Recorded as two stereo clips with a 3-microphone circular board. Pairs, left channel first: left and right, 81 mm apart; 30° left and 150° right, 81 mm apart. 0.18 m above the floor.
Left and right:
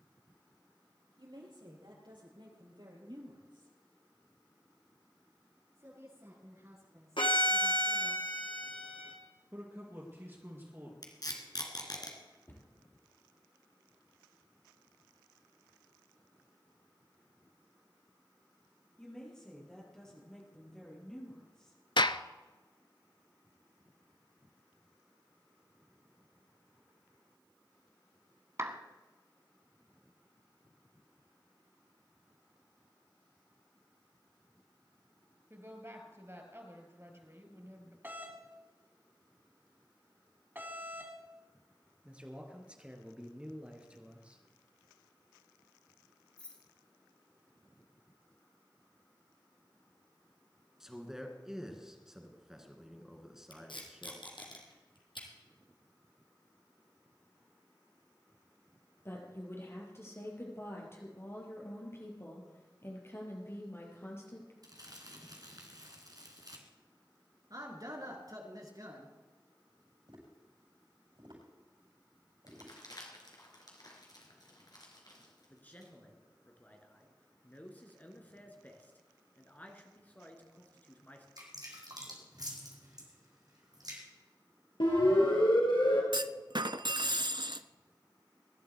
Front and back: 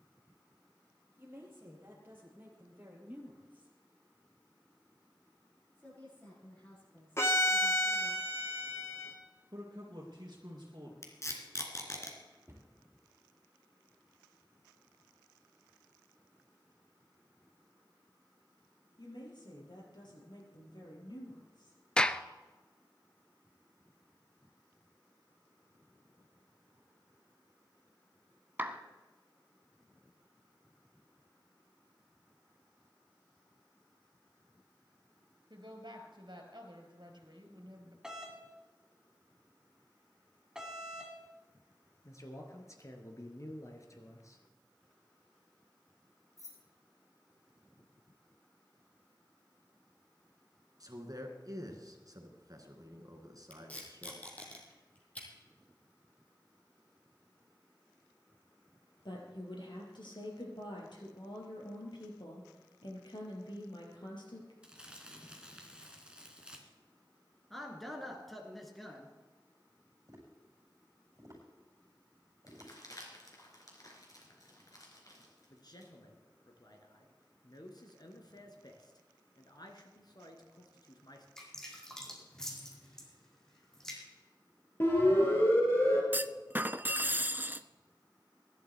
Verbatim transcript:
You may say that doesn't make them very numerous. Sylvia sat in the house place. Put a couple of teaspoons full of... You may say that doesn't make them very numerous. To go back to that other drudgery would have... Mister Walcott's care will be new life to us. So there is, said the professor, leaning over the side of the ship. But you would have to say goodbye to all your own people and come and be my constant... I'm done up tutting this gun. But gentlemen, replied I, knows his own affairs best, and I should be sorry to constitute myself.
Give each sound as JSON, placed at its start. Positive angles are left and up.
{"t": 1.2, "sound": "a woman speaking", "azimuth_deg": -90, "distance_m": 6.0}
{"t": 5.8, "sound": "a woman speaking", "azimuth_deg": -35, "distance_m": 8.5}
{"t": 7.2, "sound": "a violin", "azimuth_deg": 85, "distance_m": 2.0}
{"t": 9.5, "sound": "a man speaking", "azimuth_deg": -140, "distance_m": 2.5}
{"t": 11.0, "sound": "tape being pulled", "azimuth_deg": 70, "distance_m": 2.5}
{"t": 12.5, "sound": "a cupboard door", "azimuth_deg": 150, "distance_m": 3.0}
{"t": 19.0, "sound": "a woman speaking", "azimuth_deg": 10, "distance_m": 5.0}
{"t": 22.0, "sound": "a gunshot", "azimuth_deg": 110, "distance_m": 0.5}
{"t": 28.6, "sound": "a clap", "azimuth_deg": -105, "distance_m": 1.0}
{"t": 35.5, "sound": "a woman speaking", "azimuth_deg": -145, "distance_m": 3.0}
{"t": 38.0, "sound": "a doorbell", "azimuth_deg": -80, "distance_m": 1.8}
{"t": 42.0, "sound": "a man speaking", "azimuth_deg": -15, "distance_m": 2.5}
{"t": 46.4, "sound": "keys jangling", "azimuth_deg": 165, "distance_m": 3.0}
{"t": 50.8, "sound": "a man speaking", "azimuth_deg": -175, "distance_m": 2.5}
{"t": 53.5, "sound": "tape being pulled", "azimuth_deg": 100, "distance_m": 3.0}
{"t": 59.0, "sound": "a woman speaking", "azimuth_deg": 35, "distance_m": 4.5}
{"t": 64.6, "sound": "crumpling", "azimuth_deg": -75, "distance_m": 2.0}
{"t": 67.5, "sound": "a man speaking", "azimuth_deg": -60, "distance_m": 2.5}
{"t": 70.1, "sound": "tapping", "azimuth_deg": -100, "distance_m": 7.0}
{"t": 72.5, "sound": "crumpling", "azimuth_deg": 65, "distance_m": 3.5}
{"t": 75.5, "sound": "a man speaking", "azimuth_deg": 25, "distance_m": 2.5}
{"t": 81.4, "sound": "dripping", "azimuth_deg": -55, "distance_m": 3.5}
{"t": 84.8, "sound": "a siren", "azimuth_deg": 85, "distance_m": 4.5}
{"t": 86.1, "sound": "a clunk", "azimuth_deg": -85, "distance_m": 0.5}